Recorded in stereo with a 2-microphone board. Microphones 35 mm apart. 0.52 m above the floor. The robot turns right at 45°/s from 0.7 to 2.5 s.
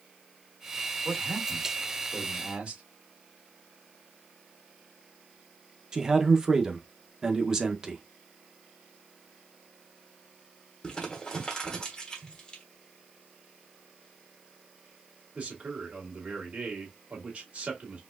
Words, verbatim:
What happened? Odin asked. She had her freedom, and it was empty. This occurred on the very day on which Septimus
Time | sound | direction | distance
1.1 | a man speaking | 160° left | 1.9 m
5.9 | a man speaking | 15° right (ahead or behind) | 0.6 m
10.8 | crumpling | 25° left (ahead or behind) | 1.2 m
15.3 | a man speaking | 45° right (ahead or behind) | 1.8 m